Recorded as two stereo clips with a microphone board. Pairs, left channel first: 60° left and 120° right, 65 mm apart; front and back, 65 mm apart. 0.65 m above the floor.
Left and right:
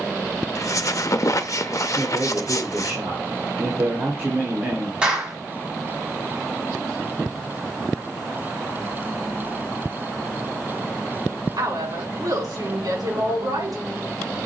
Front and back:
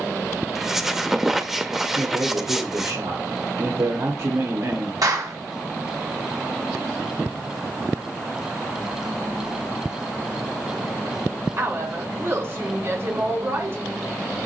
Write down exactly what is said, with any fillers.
Okay, we'll give it a good shot. If there are not too many men. However, we'll soon get him all right.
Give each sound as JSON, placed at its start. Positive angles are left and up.
{"t": 0.6, "sound": "a squeak", "azimuth_deg": 95, "distance_m": 0.5}
{"t": 1.9, "sound": "a man speaking", "azimuth_deg": -165, "distance_m": 2.0}
{"t": 5.0, "sound": "a clap", "azimuth_deg": 165, "distance_m": 3.5}
{"t": 11.6, "sound": "a woman speaking", "azimuth_deg": -130, "distance_m": 5.0}